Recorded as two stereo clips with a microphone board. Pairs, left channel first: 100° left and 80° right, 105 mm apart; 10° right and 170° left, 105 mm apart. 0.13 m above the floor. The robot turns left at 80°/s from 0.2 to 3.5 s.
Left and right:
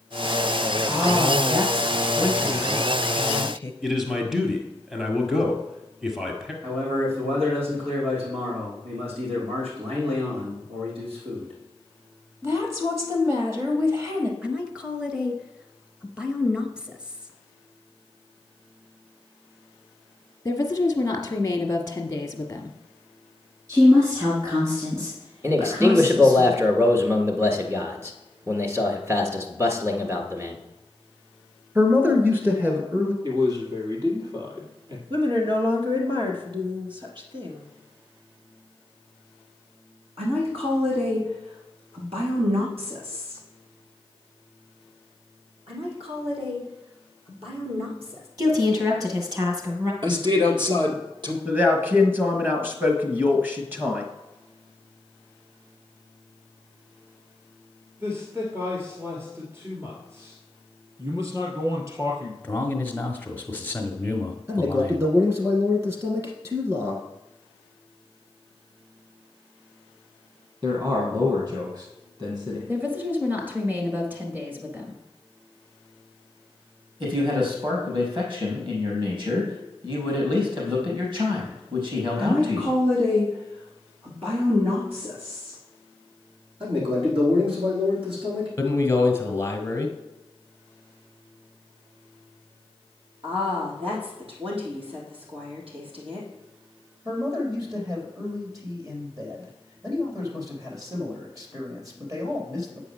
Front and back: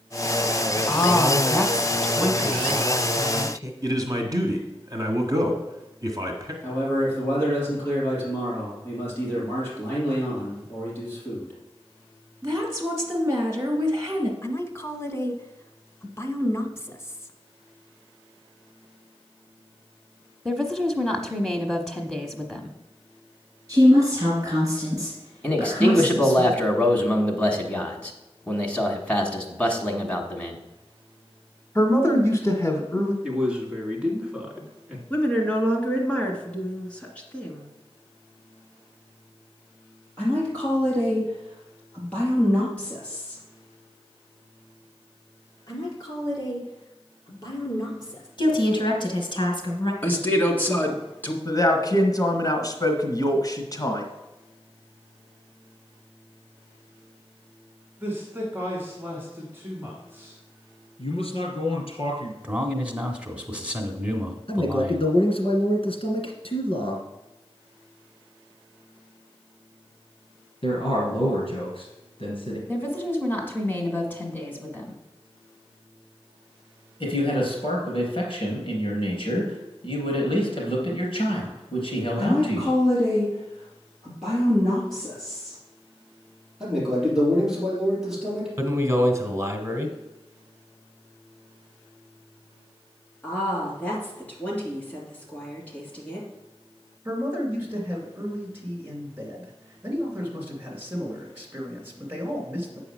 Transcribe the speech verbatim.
Ah, okay. It is my duty, and I will go. If I perish. However, if the weather doesn't clear by tomorrow, we must either march blindly on or reduce food. That's what's the matter with Henning. I might call it a, a bionopsis. Their visitors were not to remain above ten days with them. She must help Constance. Inextinguishable laughter arose among the blessed gods when they saw Hephaestus bustling about the men. Her mother used to have early... It was very dignified. Women are no longer admired for doing such things. I might call it a, a bionopsis. I might call it a, a bionopsis. Guilty interrupted his task of right. I stayed outside to... Without kin, I'm an outspoken Yorkshire tie. This thick ice lasted two months. You must not go on talking. Strong in his nostrils was the scent of pneuma. I neglected the warnings of my lord at the stomach too long. There are lower jokes than sitting. Their visitors were not to remain above ten days with them. If you had a spark of affection in your nature, you would at least have looked at your child, which she held out to you. I call it a, a bionopsis. I neglected the warnings of my lord at the stomach. Couldn't we go into the library? Ah, that's the twenty, said the squire, tasting it. Her mother used to have early tea in bed. Many authors must have had a similar experience, but they all missed them.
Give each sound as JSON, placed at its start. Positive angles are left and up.
{"t": 0.9, "sound": "a woman speaking", "azimuth_deg": -5, "distance_m": 1.2}
{"t": 3.8, "sound": "a man speaking", "azimuth_deg": -165, "distance_m": 1.6}
{"t": 6.6, "sound": "a man speaking", "azimuth_deg": -80, "distance_m": 4.5}
{"t": 12.4, "sound": "a woman speaking", "azimuth_deg": -135, "distance_m": 2.5}
{"t": 14.4, "sound": "a woman speaking", "azimuth_deg": -15, "distance_m": 1.1}
{"t": 20.4, "sound": "a woman speaking", "azimuth_deg": 85, "distance_m": 1.1}
{"t": 23.7, "sound": "a woman speaking", "azimuth_deg": -135, "distance_m": 3.5}
{"t": 25.4, "sound": "a man speaking", "azimuth_deg": -75, "distance_m": 1.4}
{"t": 31.8, "sound": "a man speaking", "azimuth_deg": -45, "distance_m": 1.2}
{"t": 33.2, "sound": "a man speaking", "azimuth_deg": -115, "distance_m": 2.0}
{"t": 35.1, "sound": "a woman speaking", "azimuth_deg": -90, "distance_m": 1.8}
{"t": 40.2, "sound": "a woman speaking", "azimuth_deg": -90, "distance_m": 5.0}
{"t": 45.7, "sound": "a woman speaking", "azimuth_deg": -65, "distance_m": 3.5}
{"t": 48.4, "sound": "a woman speaking", "azimuth_deg": -35, "distance_m": 2.5}
{"t": 50.0, "sound": "a man speaking", "azimuth_deg": -80, "distance_m": 1.8}
{"t": 51.5, "sound": "a man speaking", "azimuth_deg": -25, "distance_m": 1.5}
{"t": 58.0, "sound": "a man speaking", "azimuth_deg": -130, "distance_m": 1.8}
{"t": 61.0, "sound": "a man speaking", "azimuth_deg": -25, "distance_m": 3.0}
{"t": 62.4, "sound": "a man speaking", "azimuth_deg": 115, "distance_m": 1.0}
{"t": 64.5, "sound": "a man speaking", "azimuth_deg": -25, "distance_m": 2.5}
{"t": 70.6, "sound": "a man speaking", "azimuth_deg": -35, "distance_m": 3.0}
{"t": 72.7, "sound": "a woman speaking", "azimuth_deg": -50, "distance_m": 1.7}
{"t": 77.0, "sound": "a man speaking", "azimuth_deg": -45, "distance_m": 3.5}
{"t": 82.2, "sound": "a woman speaking", "azimuth_deg": -100, "distance_m": 4.5}
{"t": 86.6, "sound": "a man speaking", "azimuth_deg": -105, "distance_m": 4.0}
{"t": 88.6, "sound": "a man speaking", "azimuth_deg": 140, "distance_m": 1.3}
{"t": 93.2, "sound": "a woman speaking", "azimuth_deg": -85, "distance_m": 3.5}
{"t": 97.0, "sound": "a man speaking", "azimuth_deg": -130, "distance_m": 3.0}